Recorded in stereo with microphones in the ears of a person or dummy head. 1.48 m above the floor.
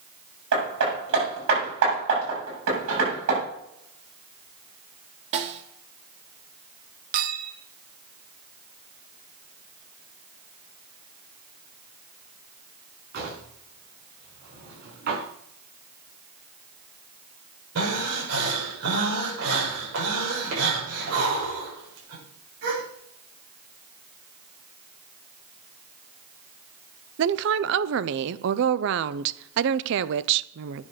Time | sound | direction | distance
0.5 | hammering | 80° right | 7 m
5.3 | a snare drum | 35° right (ahead or behind) | 1.4 m
7.1 | a clink | 45° right (ahead or behind) | 1.1 m
13.1 | a drawer | 60° right (ahead or behind) | 4.5 m
17.8 | breathing | 80° right | 7.5 m
22.6 | a gasp | 65° right (ahead or behind) | 6.5 m
27.2 | a woman speaking | 65° right (ahead or behind) | 0.6 m